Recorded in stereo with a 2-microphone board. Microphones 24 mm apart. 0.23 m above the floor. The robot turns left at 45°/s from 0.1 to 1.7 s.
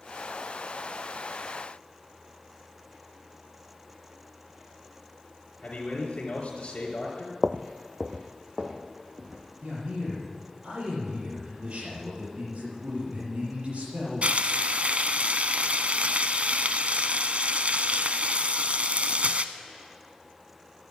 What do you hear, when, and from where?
5.6 s a man speaking: 50° left (ahead or behind), 3.5 m
7.4 s footsteps: 30° right (ahead or behind), 0.6 m; by 9.4 s 35° right (ahead or behind), 3.5 m
9.6 s a man speaking: 55° right (ahead or behind), 6.5 m
14.2 s frying: 65° right (ahead or behind), 0.7 m